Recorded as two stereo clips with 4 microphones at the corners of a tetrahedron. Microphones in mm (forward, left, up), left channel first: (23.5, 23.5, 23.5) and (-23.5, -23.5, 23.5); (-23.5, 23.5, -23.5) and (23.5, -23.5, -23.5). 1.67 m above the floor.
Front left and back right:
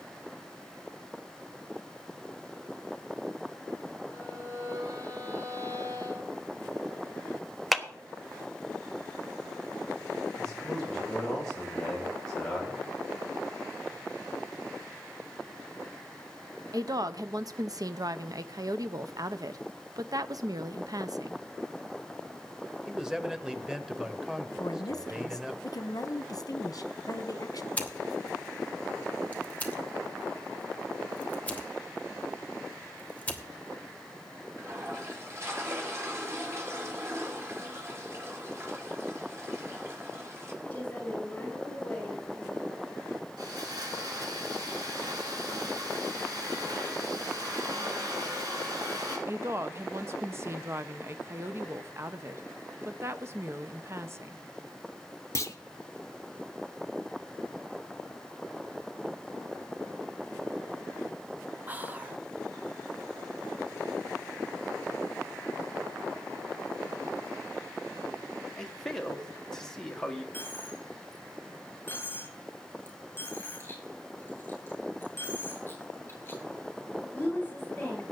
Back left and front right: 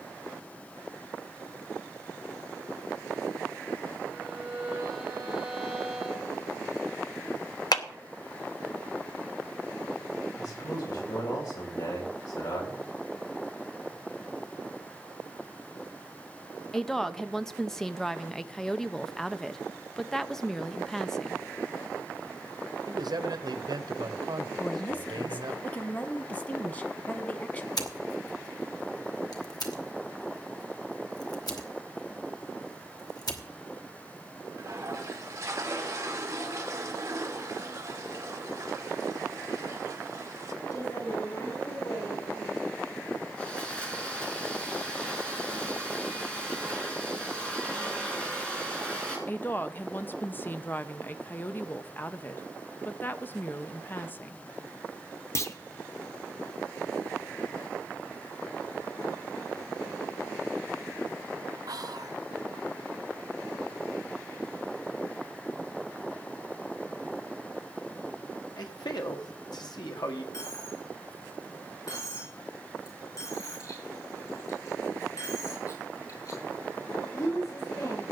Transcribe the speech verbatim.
A dog had once been seen driving a coyote wolf out of it, but that was merely in passing. He was evidently bent upon a conflict. For in this case, we can readily distinguish better the action. A dog had once been seen driving a coyote wolf out of it, but that was merely in passing. I fail to see how you...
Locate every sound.
4.1 s a violin: 130° right, 5 m
7.7 s a clap: 135° left, 1.1 m
10.4 s a man speaking: 125° left, 9.5 m
16.7 s a woman speaking: 140° right, 0.7 m
22.9 s a man speaking: 55° right, 1.1 m
24.6 s a woman speaking: 70° left, 1.1 m
27.8 s scissors: 115° left, 2 m
34.6 s a toilet flushing: 90° right, 2.5 m
40.6 s a woman speaking: 115° left, 9.5 m
43.4 s sawing: 150° right, 6 m
49.3 s a woman speaking: 170° right, 0.7 m
55.4 s a clunk: 90° left, 0.9 m
61.7 s whispering: 70° right, 1.0 m
68.6 s a man speaking: 130° left, 1.7 m
70.3 s a dropped coin: 105° left, 6.5 m
77.0 s a woman speaking: 105° left, 9 m